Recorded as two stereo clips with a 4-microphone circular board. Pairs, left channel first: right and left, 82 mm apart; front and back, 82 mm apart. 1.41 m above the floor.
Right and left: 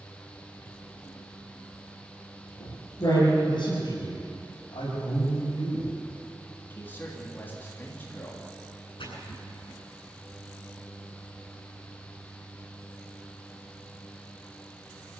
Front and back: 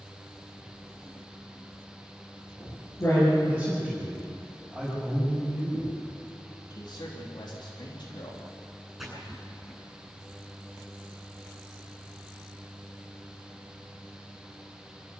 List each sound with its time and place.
0.6 s writing: 55° right, 9 m
3.4 s a man speaking: 95° right, 6.5 m
6.7 s a man speaking: 25° right, 3.5 m
9.0 s a splash: 90° right, 9.5 m